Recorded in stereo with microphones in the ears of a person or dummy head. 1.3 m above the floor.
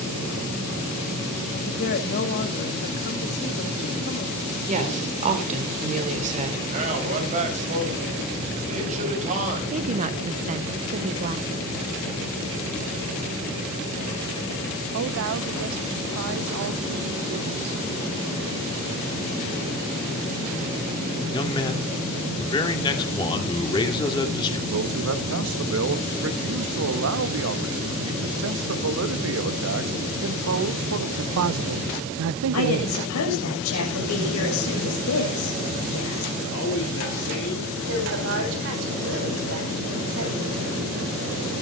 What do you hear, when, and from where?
1.5 s a woman speaking: 50° left (ahead or behind), 2 m
4.7 s a woman speaking: 45° right (ahead or behind), 4 m
6.7 s a man speaking: 45° right (ahead or behind), 6 m
9.7 s a woman speaking: 35° right (ahead or behind), 0.9 m
14.9 s a woman speaking: 75° right (ahead or behind), 0.6 m
21.3 s a man speaking: 20° left (ahead or behind), 3 m
24.7 s a man speaking: 70° right (ahead or behind), 1.6 m
31.2 s a man speaking: 80° right, 0.5 m
32.5 s a woman speaking: 85° left, 7 m
36.4 s a man speaking: 75° left (ahead or behind), 3 m
37.9 s a woman speaking: 80° right, 6 m